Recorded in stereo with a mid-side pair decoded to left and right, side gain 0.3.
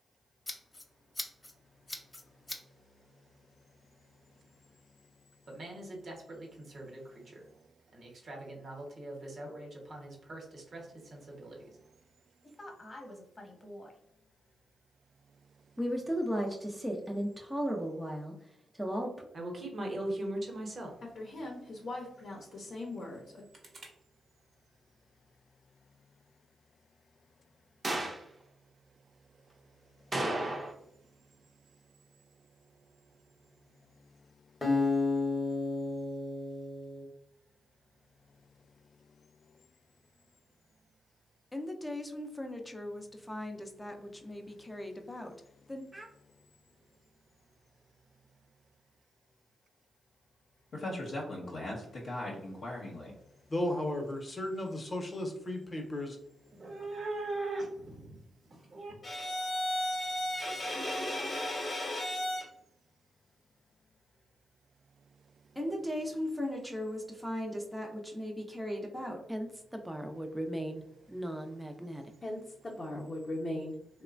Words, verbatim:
But man is a desperately conservative creature, and the extravagant novelty of this outrage upon his purse distressed his sensibilities. He thought I was a funny boy. We were still obliged to sit an intolerable while, till all... I will keep my ill humor to myself. After him, his wife pronounced the same words. In the days when furniture was defined as that which may be carried about, then... Professor Zeppelin glanced at the guide inquiringly. Though, however, certain of the socialist free papers In the days when furniture was defined as that which may be carried about, hence the bar would remain non-magnetic. Hence the bar would remain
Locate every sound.
0.5 s scissors: 30° left, 0.6 m
5.5 s a man speaking: 60° right, 1.1 m
12.4 s a woman speaking: 35° left, 1.1 m
15.8 s a woman speaking: straight ahead, 0.5 m
19.3 s a woman speaking: 45° right, 1.0 m
21.0 s a woman speaking: 70° left, 0.7 m
23.5 s crushing: 60° right, 1.1 m
27.8 s a gunshot: 30° right, 0.7 m
34.6 s a guitar: 30° left, 0.9 m
41.5 s a woman speaking: 15° left, 0.5 m
45.9 s a child speaking: 20° right, 0.7 m
50.7 s a man speaking: 65° left, 0.8 m
53.5 s a man speaking: 30° left, 0.9 m
56.5 s a cat meowing: 50° right, 1.0 m
59.0 s a violin: 40° left, 0.9 m
65.5 s a woman speaking: 5° left, 0.6 m
69.3 s a woman speaking: 5° right, 0.5 m
72.2 s a woman speaking: 35° left, 0.7 m